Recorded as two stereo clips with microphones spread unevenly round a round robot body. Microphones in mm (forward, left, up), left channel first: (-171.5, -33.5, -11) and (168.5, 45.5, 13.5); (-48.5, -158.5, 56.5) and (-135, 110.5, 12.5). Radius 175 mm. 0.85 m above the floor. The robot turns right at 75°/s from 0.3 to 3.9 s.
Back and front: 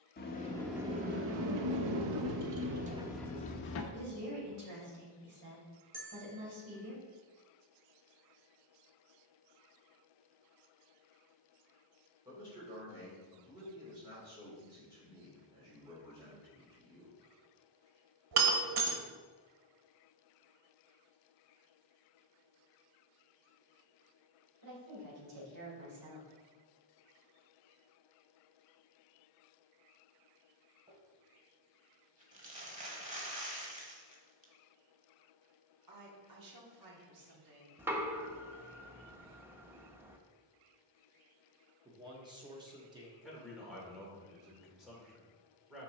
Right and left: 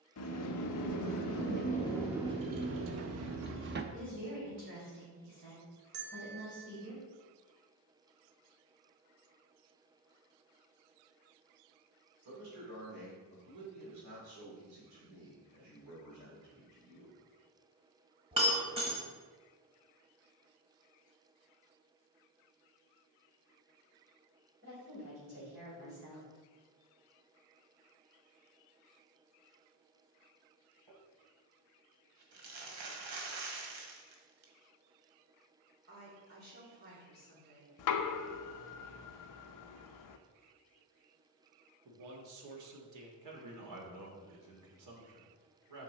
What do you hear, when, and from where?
0.2 s a sliding door: 110° right, 0.7 m; by 3.8 s 155° left, 0.7 m
3.9 s a woman speaking: 50° left, 3.5 m
5.9 s a bell: 75° left, 1.2 m
12.2 s a man speaking: 90° left, 3.5 m
18.3 s breaking glass: 30° left, 1.1 m
24.6 s a woman speaking: 50° left, 3.5 m
30.9 s crumpling: 80° left, 1.4 m
35.9 s a woman speaking: 45° left, 1.9 m
37.8 s knocking: 70° right, 0.5 m
41.9 s a man speaking: 90° left, 1.4 m
43.2 s a man speaking: 105° left, 2.5 m